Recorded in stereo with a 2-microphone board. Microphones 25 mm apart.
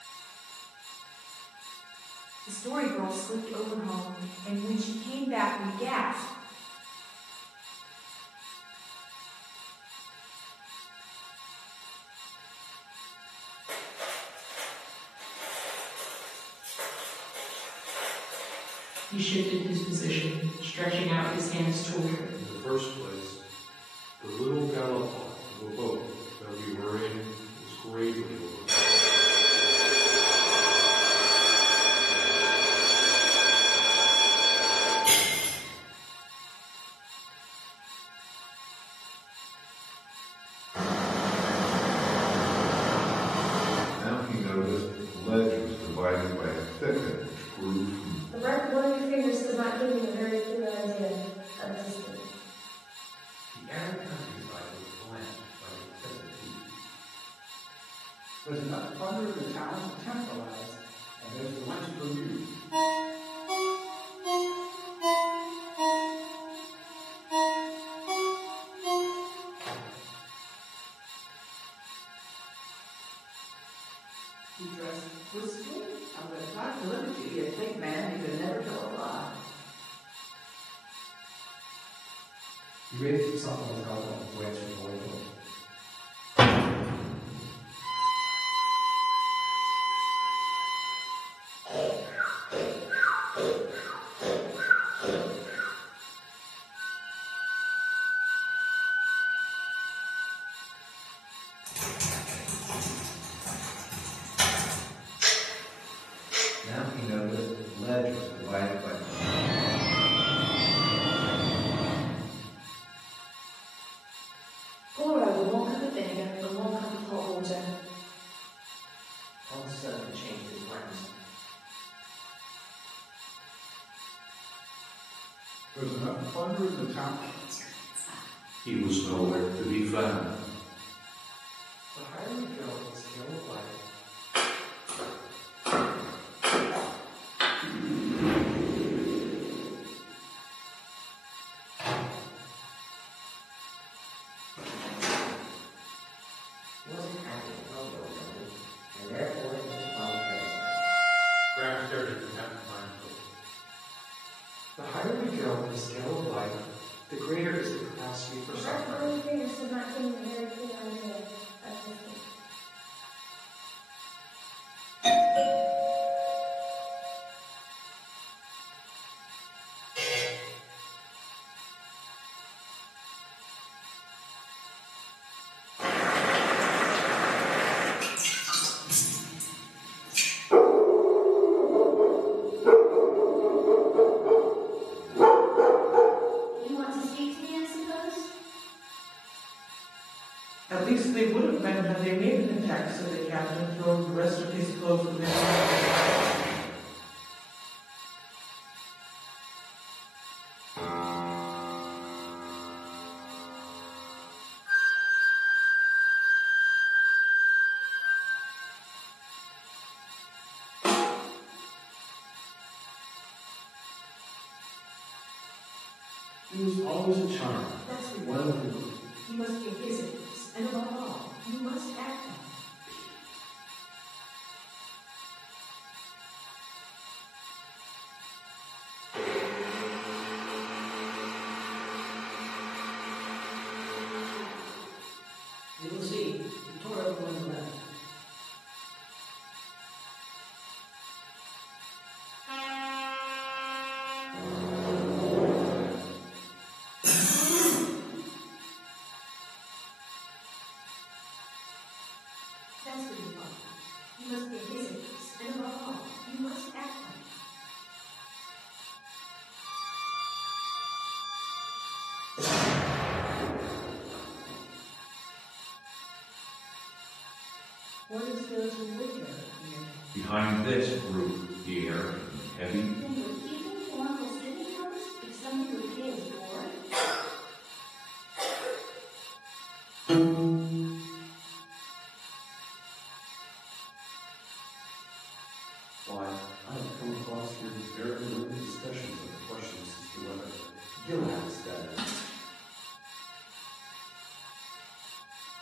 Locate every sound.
2.5 s a woman speaking: centre (ahead or behind), 1.4 m
13.7 s cutlery clinking: 60° right (ahead or behind), 0.9 m
19.1 s a woman speaking: 55° right (ahead or behind), 1.8 m
22.4 s a man speaking: 20° right (ahead or behind), 1.3 m
28.7 s a bell: 5° right (ahead or behind), 0.7 m
35.1 s breaking glass: 45° left (ahead or behind), 0.8 m
40.8 s a squeak: 60° left (ahead or behind), 0.7 m
43.9 s a man speaking: 5° left (ahead or behind), 0.8 m
48.3 s a woman speaking: 35° right (ahead or behind), 1.7 m
53.5 s a man speaking: 50° right (ahead or behind), 1.6 m
58.5 s a man speaking: 5° left (ahead or behind), 1.1 m
62.7 s a ringtone: 60° right (ahead or behind), 0.7 m
69.6 s a microwave: 10° left (ahead or behind), 0.6 m
74.6 s a woman speaking: 10° right (ahead or behind), 0.9 m
76.8 s a man speaking: 10° right (ahead or behind), 1.1 m
82.9 s a man speaking: 45° right (ahead or behind), 1.9 m
86.4 s a door slam: 40° left (ahead or behind), 1.0 m
87.8 s a violin: 5° left (ahead or behind), 1.7 m
91.7 s snoring: centre (ahead or behind), 1.4 m
96.7 s a flute: 10° left (ahead or behind), 1.6 m
101.7 s typing on a keyboard: 20° right (ahead or behind), 1.0 m
105.2 s ticking: 50° right (ahead or behind), 1.1 m
106.6 s a man speaking: 10° left (ahead or behind), 1.9 m
109.0 s a phone ringing: 15° right (ahead or behind), 0.6 m
115.0 s a woman speaking: 10° left (ahead or behind), 1.3 m
119.5 s a man speaking: 25° left (ahead or behind), 1.6 m
125.8 s a man speaking: 10° left (ahead or behind), 0.9 m
127.2 s whispering: 30° right (ahead or behind), 0.9 m
128.7 s a man speaking: 20° right (ahead or behind), 0.9 m
131.9 s a man speaking: 30° left (ahead or behind), 1.6 m
134.3 s chopping: 80° right, 1.0 m
137.6 s a whoosh: 50° right (ahead or behind), 0.7 m
141.8 s a microwave: 55° left (ahead or behind), 1.1 m
144.6 s a crack: 35° right (ahead or behind), 1.7 m
146.8 s a man speaking: 20° left (ahead or behind), 1.5 m
149.7 s a violin: 55° right (ahead or behind), 1.4 m
151.6 s a man speaking: 35° right (ahead or behind), 1.1 m
154.8 s a man speaking: 40° right (ahead or behind), 1.3 m
158.5 s a woman speaking: 10° right (ahead or behind), 1.8 m
165.0 s a doorbell: 30° right (ahead or behind), 1.4 m
169.9 s a buzzer: 65° right (ahead or behind), 1.6 m
175.8 s boiling: centre (ahead or behind), 0.9 m
178.0 s dripping: 15° left (ahead or behind), 1.1 m
180.5 s a dog barking: 25° left (ahead or behind), 0.8 m
186.5 s a woman speaking: 40° right (ahead or behind), 1.3 m
190.7 s a woman speaking: 20° left (ahead or behind), 0.7 m
195.2 s a sliding door: 75° right (ahead or behind), 1.9 m
200.8 s a piano: 40° right (ahead or behind), 0.5 m
204.7 s a flute: 30° right (ahead or behind), 0.6 m
210.8 s a snare drum: 40° left (ahead or behind), 0.7 m
216.5 s a man speaking: 10° left (ahead or behind), 1.8 m
217.8 s a woman speaking: 35° right (ahead or behind), 1.2 m
222.9 s whispering: 15° left (ahead or behind), 0.6 m
229.1 s a blender: 10° left (ahead or behind), 1.1 m
235.8 s a man speaking: centre (ahead or behind), 0.9 m
242.5 s a trumpet: 25° left (ahead or behind), 1.5 m
244.3 s a microwave: 60° right (ahead or behind), 1.1 m
247.0 s a zipper: 70° right (ahead or behind), 0.7 m
252.8 s a woman speaking: 5° left (ahead or behind), 1.6 m
259.6 s a violin: 30° right (ahead or behind), 0.8 m
262.4 s an explosion: 15° left (ahead or behind), 1.3 m
268.1 s a woman speaking: 20° left (ahead or behind), 0.8 m
270.1 s a man speaking: 35° right (ahead or behind), 1.5 m
273.0 s a woman speaking: 10° right (ahead or behind), 1.0 m
276.9 s a cough: 30° right (ahead or behind), 0.9 m
280.1 s a piano: 10° left (ahead or behind), 0.9 m
286.1 s a man speaking: 5° right (ahead or behind), 1.8 m
292.0 s a dropped coin: 35° right (ahead or behind), 1.9 m